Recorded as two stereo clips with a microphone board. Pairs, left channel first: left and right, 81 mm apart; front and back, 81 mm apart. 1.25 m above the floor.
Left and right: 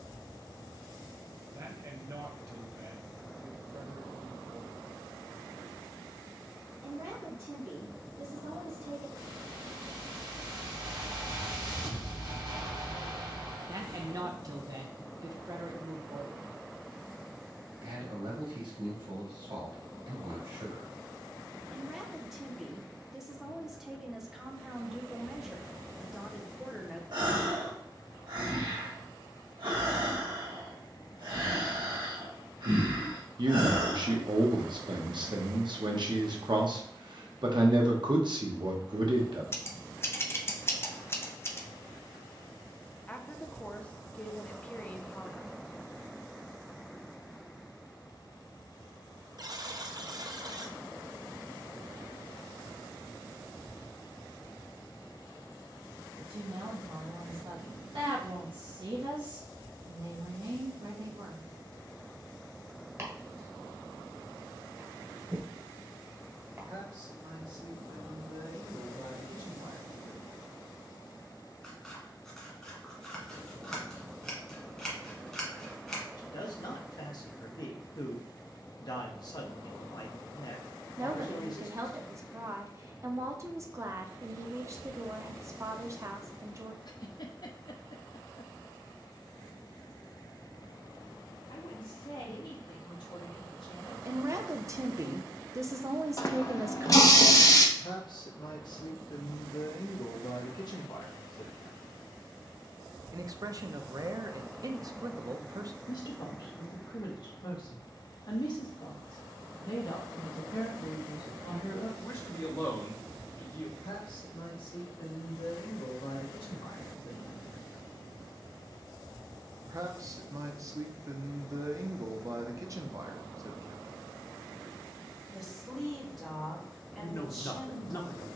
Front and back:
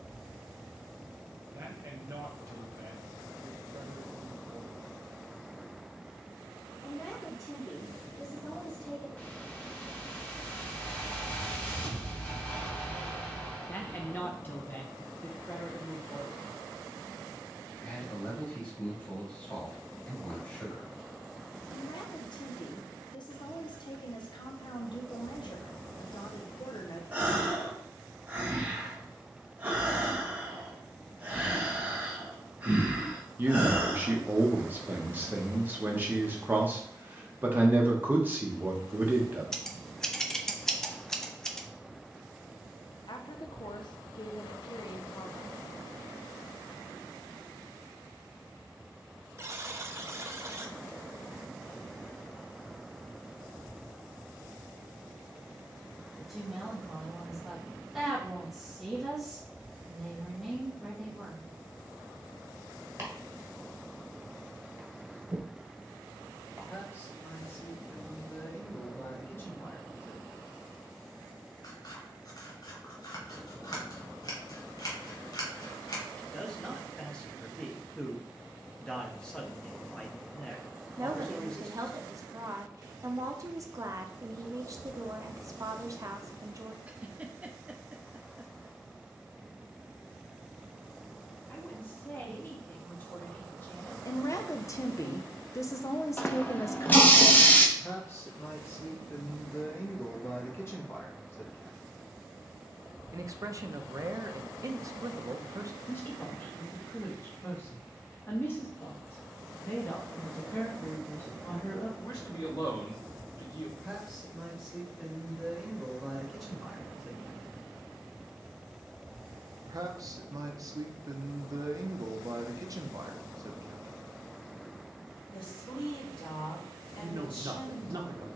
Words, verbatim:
That and not do that is incredibly important. In that with Tempe, Missus Nolan has taken... That and not do that is Frederick move forward. Add a level teaspoonful of salt and one of sugar. In rapid Tempe, Missus Nolan has taken this compound ducal measure, a dotted quarter note. You know, she always bangs things when she is cross, but I never could see what good it does. After the chorus, give them a period harmony. Too melancholy on this button. That won't save us. They remain where they were. Perhaps I simply leave the angle by the kitchen fire. She does not fasten her feet, who, dying suddenly of a bite in the neck. Nobody could help but his cry, and Walter was glad when he reached the door of his father's house in Georgia. I wouldn't say anything which would make a channel. In rapid Tempe, this is always taken as comfort. Perhaps it might sweeten the angle by the kitchen fire, said the captain. An expression of rare and inexplicable person. Mister Bunch was a privileged person, and Missus Bunce made up for his apparent rudeness on her own. Wish to be alone, did you? Perhaps it might sweeten the angle by the kitchen fire, said the captain. Perhaps it might sweeten the angle by the kitchen fire, said the captain. The sleeve dog and no, the nothing, nothing of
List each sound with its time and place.
1.5 s a man speaking: 130° right, 1.5 m
6.8 s a woman speaking: 40° right, 1.6 m
9.2 s a whoosh: 65° right, 1.4 m
13.7 s a man speaking: 60° right, 0.7 m
17.8 s a man speaking: 70° right, 2.5 m
21.7 s a woman speaking: 5° right, 1.1 m
27.1 s a gasp: 110° right, 1.5 m
33.4 s a man speaking: 115° right, 1.1 m
39.5 s scissors: 75° left, 0.6 m
43.1 s a woman speaking: 15° left, 0.7 m
49.4 s a buzzer: 125° right, 0.6 m
56.2 s a woman speaking: 90° right, 1.4 m
63.0 s chopping: 135° right, 1.5 m
66.6 s a man speaking: 60° right, 2.5 m
71.6 s scissors: 10° left, 1.8 m
76.2 s a man speaking: 80° left, 1.0 m
81.0 s a woman speaking: 135° right, 0.8 m
86.9 s a giggle: 110° left, 0.6 m
91.5 s a woman speaking: 65° left, 1.7 m
94.0 s a woman speaking: 45° right, 0.6 m
96.2 s a running tap: 60° left, 0.7 m
97.8 s a man speaking: 60° left, 1.4 m
103.1 s a man speaking: 130° right, 0.6 m
105.9 s a woman speaking: 60° left, 1.6 m
112.0 s a man speaking: 30° left, 2 m
113.8 s a man speaking: 95° left, 1.8 m
119.7 s a man speaking: 135° right, 0.7 m
125.3 s a woman speaking: 5° right, 2 m
127.0 s a man speaking: 140° left, 0.7 m